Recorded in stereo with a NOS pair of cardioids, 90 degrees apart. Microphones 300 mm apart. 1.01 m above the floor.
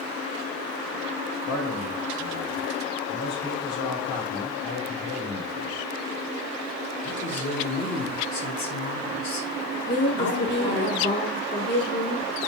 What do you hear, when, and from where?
1.5 s a man speaking: 70° left, 4.5 m
7.0 s a woman speaking: 70° left, 3 m
9.9 s a woman speaking: 35° left, 2 m